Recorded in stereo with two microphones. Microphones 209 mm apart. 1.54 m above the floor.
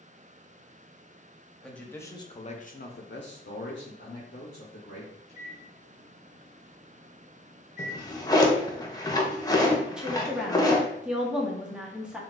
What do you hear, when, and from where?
1.6 s a man speaking: 5° left (ahead or behind), 0.8 m; by 5.2 s 50° left (ahead or behind), 1.4 m
5.3 s a microwave: 70° right (ahead or behind), 2 m
7.8 s a drawer: 15° left (ahead or behind), 0.7 m
10.0 s a woman speaking: 5° right (ahead or behind), 0.9 m